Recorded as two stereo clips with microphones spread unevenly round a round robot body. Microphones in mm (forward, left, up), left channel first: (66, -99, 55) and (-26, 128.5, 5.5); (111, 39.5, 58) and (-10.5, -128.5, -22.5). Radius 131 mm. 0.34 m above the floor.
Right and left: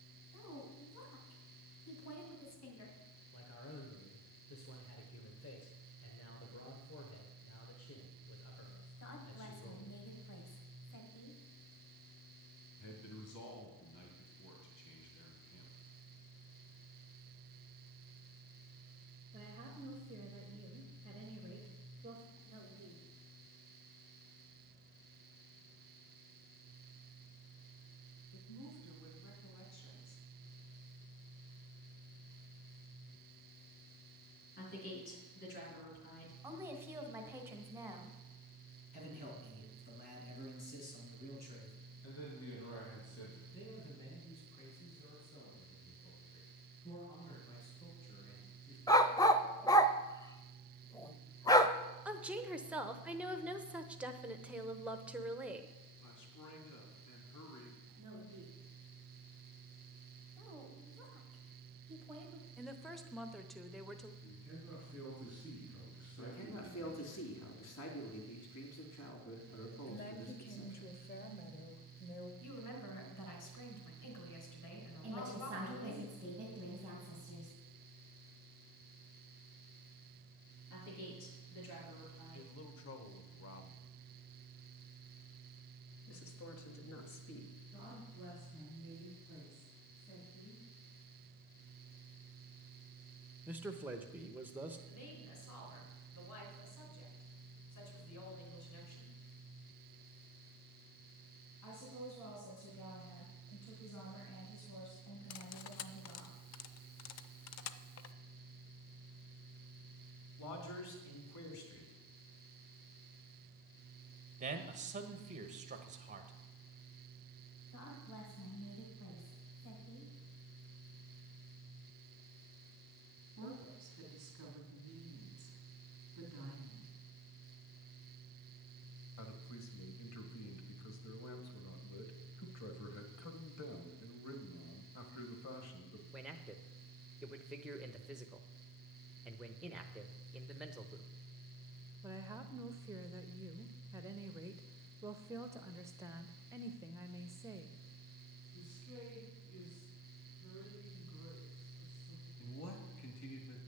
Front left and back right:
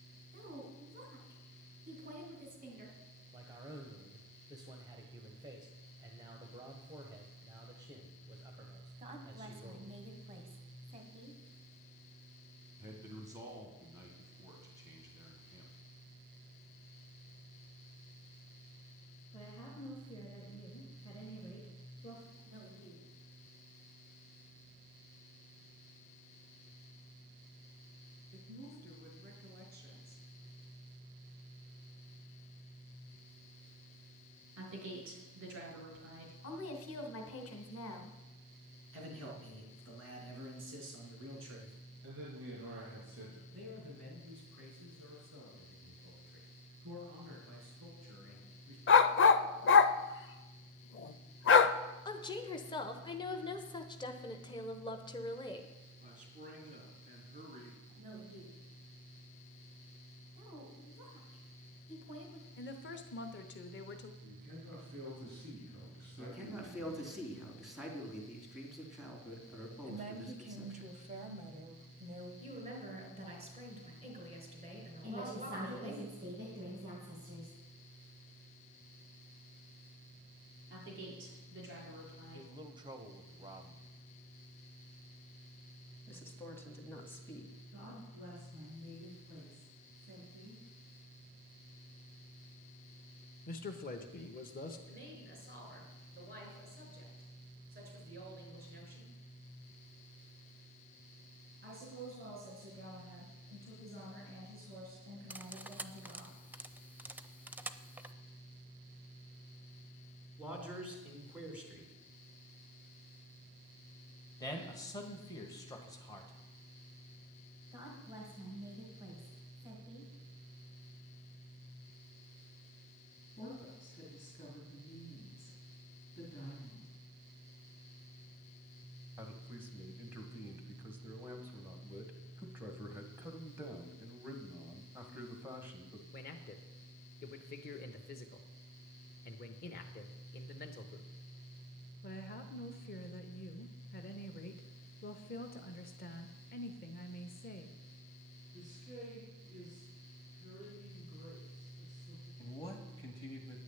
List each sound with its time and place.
0.3 s a woman speaking: 95° right, 3.5 m
3.3 s a man speaking: 85° right, 1.3 m
9.0 s a woman speaking: 80° right, 2 m
12.8 s a man speaking: 60° right, 2 m
19.3 s a woman speaking: 140° left, 1.8 m
22.4 s a woman speaking: straight behind, 3.5 m
28.3 s a woman speaking: 95° right, 4 m
34.6 s a woman speaking: 125° right, 4.5 m
36.4 s a woman speaking: 50° left, 1.6 m
38.9 s a man speaking: 125° right, 3.5 m
42.0 s a man speaking: 110° right, 5.5 m
43.5 s a man speaking: 140° right, 5 m
48.9 s a dog barking: 15° left, 0.7 m
52.0 s a woman speaking: 150° left, 0.8 m
56.0 s a man speaking: 80° right, 3.5 m
57.9 s a woman speaking: 175° right, 3.5 m
60.4 s a woman speaking: 165° right, 2.5 m
62.6 s a woman speaking: 45° left, 1.0 m
64.2 s a man speaking: 155° right, 5 m
66.2 s a man speaking: 45° right, 3 m
69.8 s a woman speaking: 125° right, 1.4 m
72.4 s a woman speaking: 75° right, 3.5 m
75.0 s a woman speaking: 175° right, 3 m
80.7 s a woman speaking: 105° right, 6 m
82.3 s a man speaking: 90° right, 1.2 m
86.1 s a woman speaking: 35° right, 2 m
87.7 s a woman speaking: 155° right, 5 m
93.5 s a man speaking: 95° left, 0.9 m
94.9 s a woman speaking: 95° right, 5 m
101.6 s a woman speaking: 90° right, 3.5 m
105.3 s cutlery clinking: 65° right, 0.6 m
110.4 s a man speaking: 50° right, 3 m
114.4 s a man speaking: 145° left, 1.3 m
117.7 s a woman speaking: 65° right, 2.5 m
123.4 s a woman speaking: 120° left, 3 m
129.2 s a man speaking: 60° right, 1.9 m
136.1 s a man speaking: 70° left, 0.8 m
142.0 s a woman speaking: 95° left, 1.0 m
148.5 s a man speaking: 85° right, 4 m
152.4 s a man speaking: 30° right, 1.7 m